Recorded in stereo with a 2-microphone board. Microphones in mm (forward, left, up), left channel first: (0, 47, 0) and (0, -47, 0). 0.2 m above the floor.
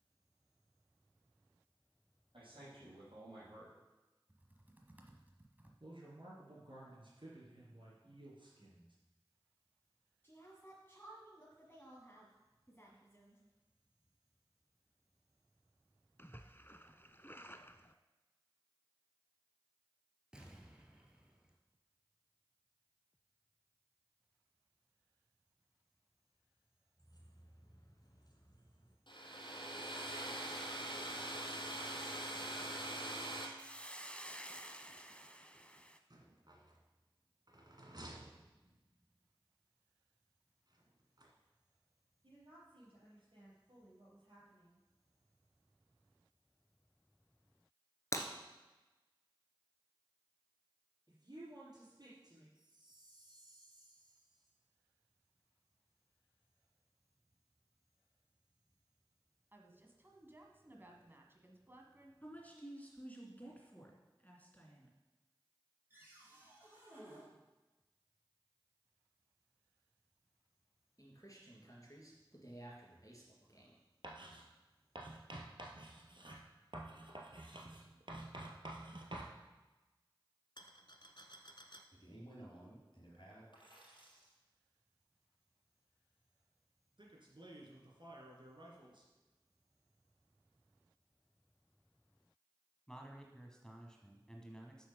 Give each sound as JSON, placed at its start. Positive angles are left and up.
{"t": 2.3, "sound": "a man speaking", "side_deg": -70, "distance_m": 5.5}
{"t": 4.3, "sound": "typing on a keyboard", "side_deg": -20, "distance_m": 1.2}
{"t": 5.8, "sound": "a man speaking", "side_deg": -65, "distance_m": 4.0}
{"t": 10.2, "sound": "a woman speaking", "side_deg": 25, "distance_m": 1.5}
{"t": 16.2, "sound": "a splash", "side_deg": 25, "distance_m": 0.5}
{"t": 20.3, "sound": "an explosion", "side_deg": -10, "distance_m": 1.3}
{"t": 27.0, "sound": "keys jangling", "side_deg": 50, "distance_m": 1.7}
{"t": 29.1, "sound": "a hair dryer", "side_deg": 65, "distance_m": 1.5}
{"t": 33.6, "sound": "a hiss", "side_deg": 15, "distance_m": 0.6}
{"t": 36.1, "sound": "a rattle", "side_deg": -55, "distance_m": 1.5}
{"t": 42.2, "sound": "a woman speaking", "side_deg": -70, "distance_m": 4.5}
{"t": 48.1, "sound": "breaking glass", "side_deg": 35, "distance_m": 1.3}
{"t": 51.1, "sound": "a woman speaking", "side_deg": -45, "distance_m": 4.0}
{"t": 52.5, "sound": "a chime", "side_deg": -55, "distance_m": 2.5}
{"t": 59.5, "sound": "a woman speaking", "side_deg": -25, "distance_m": 1.4}
{"t": 62.2, "sound": "a woman speaking", "side_deg": 20, "distance_m": 2.0}
{"t": 65.9, "sound": "a cupboard door", "side_deg": -25, "distance_m": 4.0}
{"t": 71.0, "sound": "a man speaking", "side_deg": 40, "distance_m": 3.0}
{"t": 74.0, "sound": "writing", "side_deg": -65, "distance_m": 1.6}
{"t": 80.6, "sound": "a rattle", "side_deg": 65, "distance_m": 1.0}
{"t": 81.9, "sound": "a man speaking", "side_deg": 65, "distance_m": 4.0}
{"t": 83.5, "sound": "a dropped coin", "side_deg": 60, "distance_m": 3.0}
{"t": 87.0, "sound": "a man speaking", "side_deg": -65, "distance_m": 2.5}
{"t": 92.9, "sound": "a man speaking", "side_deg": 10, "distance_m": 1.3}